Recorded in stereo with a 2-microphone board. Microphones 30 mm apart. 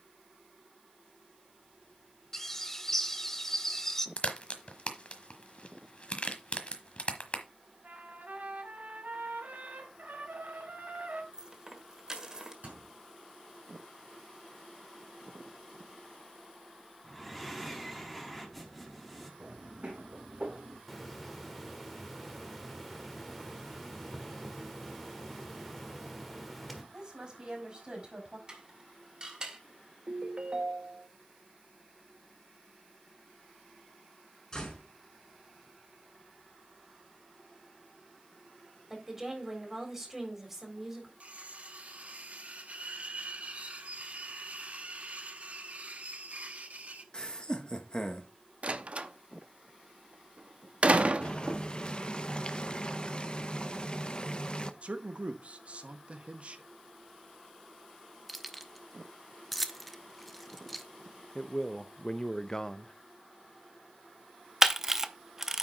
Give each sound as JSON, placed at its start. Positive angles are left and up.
{"t": 2.3, "sound": "a bird", "side_deg": 15, "distance_m": 0.9}
{"t": 4.2, "sound": "a crack", "side_deg": 45, "distance_m": 1.3}
{"t": 7.8, "sound": "a trumpet", "side_deg": -70, "distance_m": 1.9}
{"t": 11.3, "sound": "a dropped coin", "side_deg": -20, "distance_m": 1.5}
{"t": 12.6, "sound": "a thud", "side_deg": -70, "distance_m": 5.0}
{"t": 17.0, "sound": "breathing", "side_deg": 0, "distance_m": 1.5}
{"t": 19.4, "sound": "footsteps", "side_deg": -40, "distance_m": 4.0}
{"t": 20.9, "sound": "a hiss", "side_deg": 0, "distance_m": 1.4}
{"t": 26.9, "sound": "a woman speaking", "side_deg": -35, "distance_m": 5.5}
{"t": 28.5, "sound": "dishes clattering", "side_deg": -30, "distance_m": 1.8}
{"t": 30.1, "sound": "a ringtone", "side_deg": -45, "distance_m": 1.0}
{"t": 34.5, "sound": "a door slam", "side_deg": 25, "distance_m": 4.0}
{"t": 38.9, "sound": "a woman speaking", "side_deg": -15, "distance_m": 3.5}
{"t": 41.2, "sound": "cutlery clinking", "side_deg": -60, "distance_m": 1.0}
{"t": 47.1, "sound": "laughter", "side_deg": 30, "distance_m": 1.4}
{"t": 48.6, "sound": "a door slam", "side_deg": -45, "distance_m": 0.7}
{"t": 51.2, "sound": "boiling", "side_deg": 35, "distance_m": 0.7}
{"t": 54.8, "sound": "a man speaking", "side_deg": -50, "distance_m": 0.9}
{"t": 58.3, "sound": "keys jangling", "side_deg": 0, "distance_m": 0.6}
{"t": 61.4, "sound": "a man speaking", "side_deg": 25, "distance_m": 0.5}
{"t": 64.6, "sound": "a camera shutter", "side_deg": -10, "distance_m": 0.6}